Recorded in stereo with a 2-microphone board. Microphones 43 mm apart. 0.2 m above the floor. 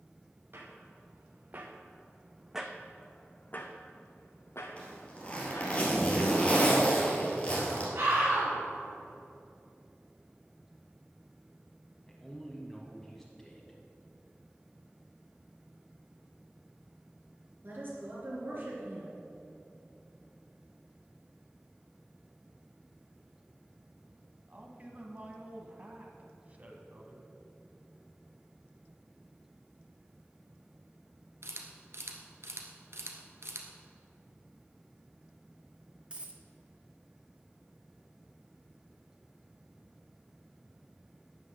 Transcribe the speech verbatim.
Let us go up and worship him. I'll give him my old hat, said another.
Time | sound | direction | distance
0.5 | footsteps | 55° right (ahead or behind) | 2 m
4.8 | a zipper | 25° left (ahead or behind) | 2.5 m
8.0 | a scream | 65° right (ahead or behind) | 2.5 m
12.1 | a man speaking | 5° left (ahead or behind) | 1.1 m
17.6 | a woman speaking | 50° right (ahead or behind) | 3.5 m
24.5 | a man speaking | 35° right (ahead or behind) | 1.3 m
31.4 | a camera shutter | 65° right (ahead or behind) | 1.3 m
36.1 | a dropped coin | 25° right (ahead or behind) | 1.1 m